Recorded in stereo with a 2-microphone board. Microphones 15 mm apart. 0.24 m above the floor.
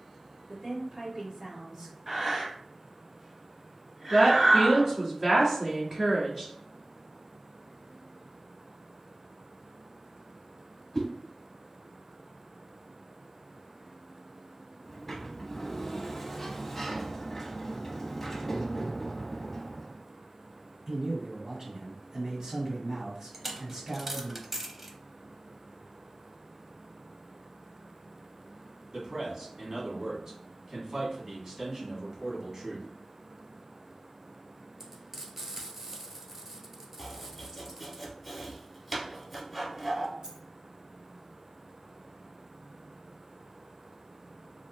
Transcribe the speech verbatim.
The thin piping sounds. But Felix was vastly encouraged. He knew we were watching him, and made sundry mouths, and scowled and... The press, in other words, can fight for the extension of reportable truth.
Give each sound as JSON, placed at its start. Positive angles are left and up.
{"t": 0.5, "sound": "a woman speaking", "side_deg": -35, "distance_m": 1.7}
{"t": 2.1, "sound": "breathing", "side_deg": -25, "distance_m": 1.1}
{"t": 4.1, "sound": "a woman speaking", "side_deg": -25, "distance_m": 1.8}
{"t": 10.9, "sound": "a whoosh", "side_deg": 25, "distance_m": 1.2}
{"t": 14.8, "sound": "a sliding door", "side_deg": 10, "distance_m": 0.8}
{"t": 20.9, "sound": "a man speaking", "side_deg": -45, "distance_m": 1.3}
{"t": 23.3, "sound": "a dropped coin", "side_deg": -15, "distance_m": 0.5}
{"t": 28.9, "sound": "a man speaking", "side_deg": -45, "distance_m": 1.5}
{"t": 34.8, "sound": "frying", "side_deg": -25, "distance_m": 1.3}
{"t": 37.0, "sound": "chopping", "side_deg": -10, "distance_m": 1.3}
{"t": 40.2, "sound": "a dropped coin", "side_deg": -55, "distance_m": 1.0}